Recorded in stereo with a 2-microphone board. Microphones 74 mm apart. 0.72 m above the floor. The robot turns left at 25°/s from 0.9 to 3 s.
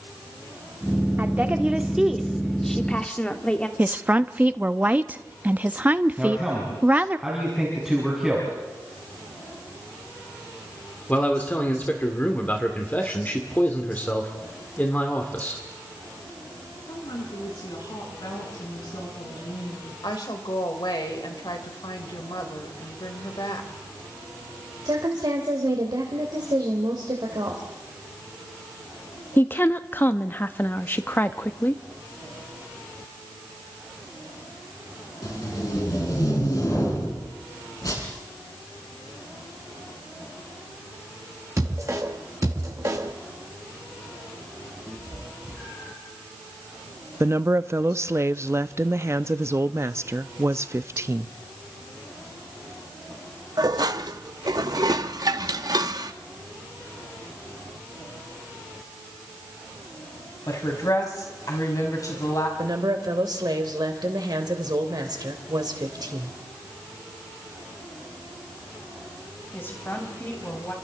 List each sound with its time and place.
1.2 s a woman speaking: 150° right, 1.7 m; by 3.7 s 165° left, 1.7 m
3.8 s a woman speaking: 25° right (ahead or behind), 0.7 m
6.2 s a man speaking: 10° right (ahead or behind), 5.5 m
11.1 s a man speaking: 25° left (ahead or behind), 2.5 m
16.9 s a woman speaking: 80° left, 10 m
20.0 s a woman speaking: 75° left (ahead or behind), 3 m
24.9 s a woman speaking: 75° right (ahead or behind), 3 m
29.4 s a woman speaking: 30° left (ahead or behind), 0.9 m
35.2 s tape being pulled: 60° left (ahead or behind), 6.5 m
41.6 s a man speaking: 45° right (ahead or behind), 0.9 m
44.9 s a cat meowing: 30° left (ahead or behind), 8.5 m
47.2 s a woman speaking: 40° right (ahead or behind), 0.5 m
53.6 s dishes clattering: 65° right (ahead or behind), 0.7 m
60.5 s a woman speaking: 50° left (ahead or behind), 5.5 m
62.6 s a woman speaking: 70° right (ahead or behind), 3 m
69.5 s a woman speaking: 30° left (ahead or behind), 5 m